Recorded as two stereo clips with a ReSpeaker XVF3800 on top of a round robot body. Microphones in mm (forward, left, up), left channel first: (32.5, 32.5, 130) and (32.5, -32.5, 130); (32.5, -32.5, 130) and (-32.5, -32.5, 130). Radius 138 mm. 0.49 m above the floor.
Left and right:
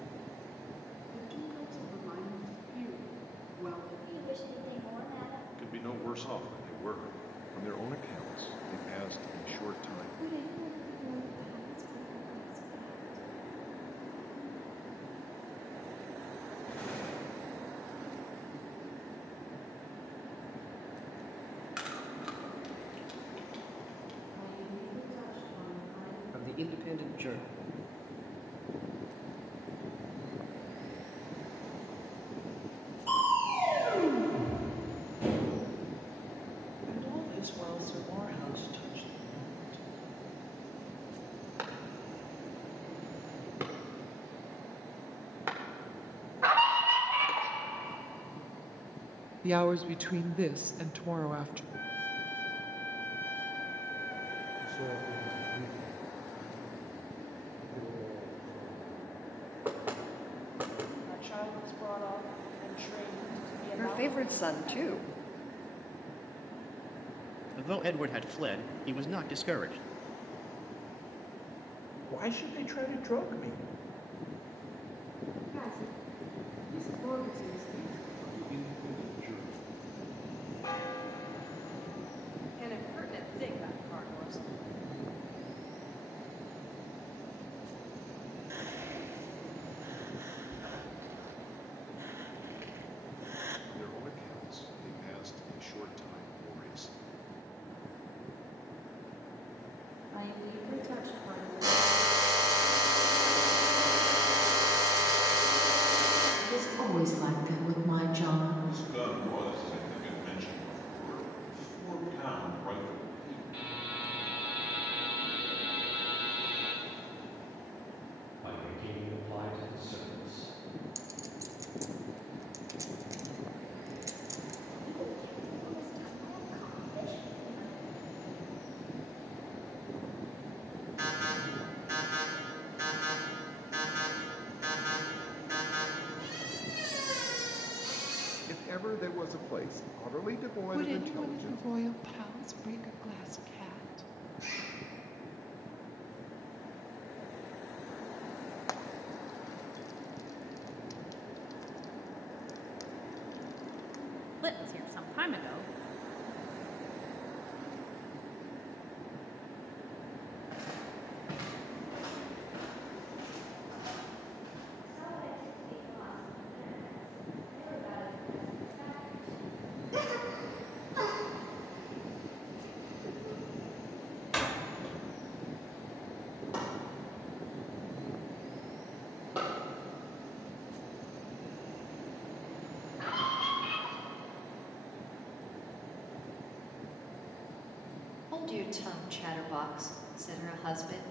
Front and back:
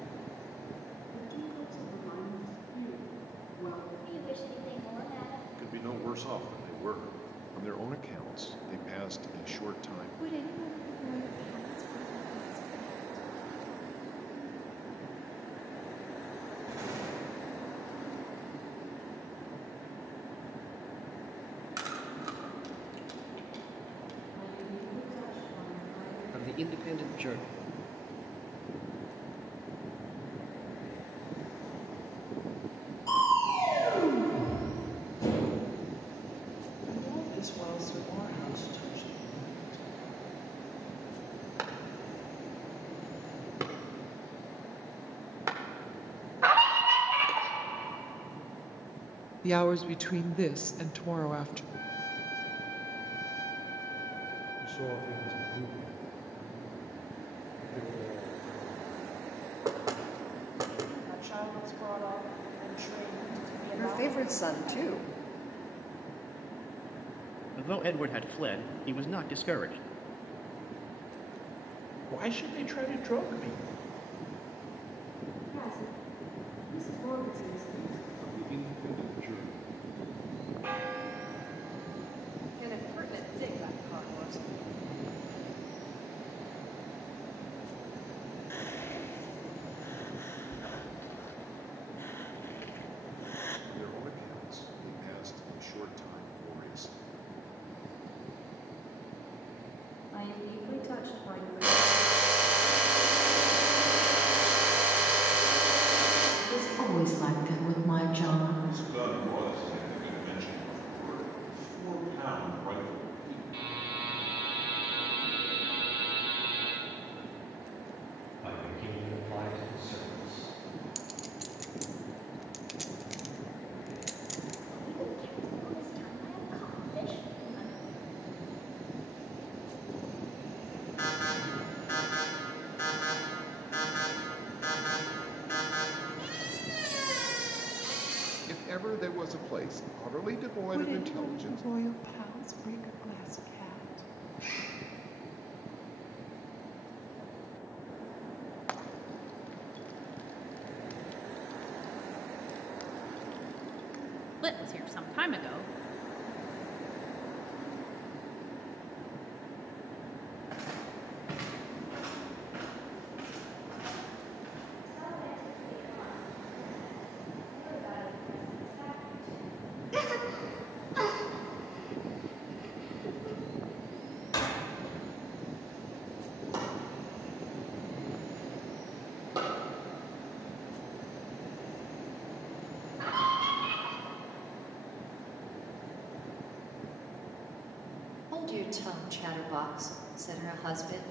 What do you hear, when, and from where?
1.1 s a woman speaking: 15° right, 6 m
4.0 s a woman speaking: 70° right, 3 m
5.5 s a man speaking: 165° left, 1.4 m
7.5 s a man speaking: 80° left, 0.7 m
10.2 s a woman speaking: 85° right, 1.0 m
16.7 s an explosion: 160° left, 6.5 m
21.8 s chewing: 170° right, 2.0 m
24.3 s a woman speaking: 75° right, 4.5 m
26.3 s a man speaking: 120° right, 1.1 m
33.1 s crushing: 30° right, 3.5 m
36.9 s a woman speaking: 30° right, 2.5 m
41.6 s a clap: 140° right, 1.4 m
46.4 s a scream: 135° right, 1.9 m
49.4 s a woman speaking: 55° right, 0.7 m
51.7 s a trumpet: 30° left, 1.4 m
54.6 s a man speaking: 85° right, 2.0 m
59.6 s knocking: 150° right, 1.2 m
61.1 s a woman speaking: 155° left, 1.6 m
63.8 s a woman speaking: 30° left, 1.0 m
67.6 s a man speaking: 15° right, 0.6 m
72.0 s a man speaking: 75° left, 1.2 m
75.5 s a woman speaking: 15° left, 2 m
78.2 s a man speaking: 130° right, 1.3 m
80.6 s a bell: 125° left, 0.7 m
82.6 s a woman speaking: 175° left, 1.7 m
88.5 s whispering: 45° right, 1.2 m
93.7 s a man speaking: 175° right, 1.5 m
100.1 s a woman speaking: 50° right, 3.5 m
101.6 s a drill: 110° right, 2.5 m
106.4 s a woman speaking: 65° right, 4 m
108.7 s a man speaking: 175° left, 4 m
113.5 s a buzzer: 145° right, 3 m
118.4 s a man speaking: 115° right, 3.5 m
121.0 s a clink: 95° right, 1.0 m
124.7 s a woman speaking: 75° right, 3 m
131.0 s an alarm: 50° right, 6 m
136.2 s a squeak: 105° right, 2 m
138.5 s a man speaking: 105° left, 0.7 m
140.7 s a woman speaking: 5° right, 1.2 m
144.4 s a bird: 60° right, 3 m
148.7 s frying: 65° left, 0.7 m
154.4 s a woman speaking: 115° right, 0.7 m
160.3 s footsteps: 145° right, 3 m; by 164.7 s 115° right, 5 m
164.8 s a woman speaking: 150° right, 4 m
169.9 s a gasp: 95° right, 2 m
174.3 s a door slam: straight ahead, 2 m
176.5 s chopping: 155° right, 6 m
183.0 s a scream: 170° right, 4 m
188.3 s a woman speaking: 165° right, 2 m